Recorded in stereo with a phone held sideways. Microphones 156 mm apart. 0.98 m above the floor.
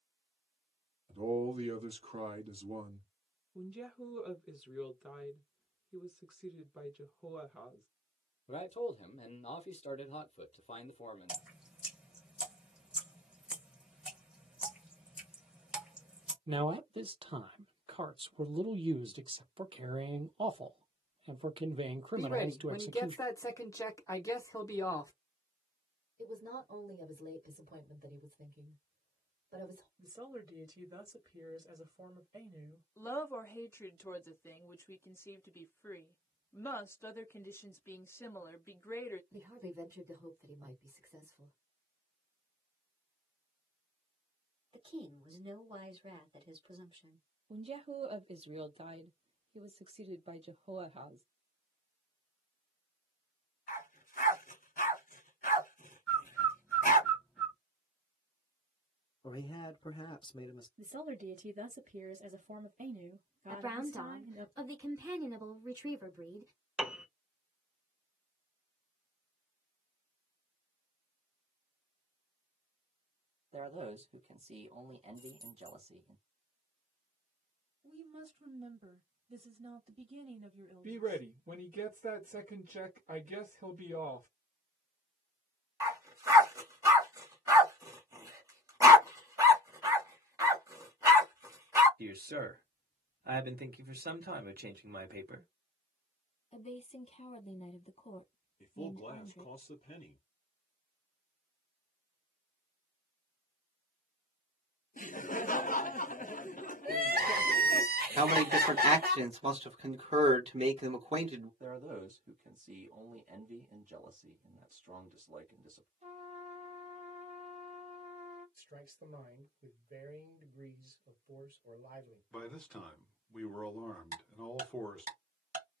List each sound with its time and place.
1.1 s a man speaking: 40° right (ahead or behind), 1.1 m
3.5 s a woman speaking: 5° right (ahead or behind), 1.2 m
8.5 s a man speaking: 45° left (ahead or behind), 0.7 m
11.3 s dripping: 5° right (ahead or behind), 0.8 m
16.5 s a man speaking: 35° right (ahead or behind), 0.6 m
22.2 s a man speaking: 20° left (ahead or behind), 0.9 m
26.2 s a woman speaking: 65° right (ahead or behind), 1.4 m
30.0 s a woman speaking: 25° right (ahead or behind), 1.2 m
33.0 s a woman speaking: 15° left (ahead or behind), 0.5 m
39.3 s a woman speaking: 15° right (ahead or behind), 1.4 m
44.7 s a woman speaking: 35° right (ahead or behind), 1.2 m
47.5 s a woman speaking: 40° right (ahead or behind), 0.6 m
53.7 s a dog barking: 55° left (ahead or behind), 1.0 m
56.1 s a bird: 5° right (ahead or behind), 0.9 m
59.2 s a man speaking: 30° left (ahead or behind), 0.6 m
60.8 s a woman speaking: 55° right (ahead or behind), 1.0 m
63.5 s a woman speaking: 20° right (ahead or behind), 1.4 m
66.8 s a piano: 5° right (ahead or behind), 0.5 m
73.5 s a man speaking: 40° right (ahead or behind), 0.9 m
75.2 s keys jangling: 20° right (ahead or behind), 0.9 m
77.8 s a woman speaking: 40° right (ahead or behind), 1.3 m
80.8 s a man speaking: 55° right (ahead or behind), 1.3 m
85.8 s a dog barking: 20° right (ahead or behind), 1.1 m
92.0 s a man speaking: 75° right (ahead or behind), 1.1 m
96.5 s a woman speaking: 45° left (ahead or behind), 0.8 m
98.6 s a man speaking: 45° left (ahead or behind), 0.6 m
105.0 s laughter: 55° left (ahead or behind), 0.5 m
106.8 s crying: 75° right (ahead or behind), 1.4 m
108.2 s a man speaking: 40° right (ahead or behind), 1.2 m
111.6 s a man speaking: 55° right (ahead or behind), 1.0 m
116.0 s a trumpet: 45° right (ahead or behind), 0.7 m
118.6 s a man speaking: 65° right (ahead or behind), 1.4 m
122.3 s a man speaking: 5° left (ahead or behind), 0.9 m
124.1 s ticking: 60° right (ahead or behind), 1.4 m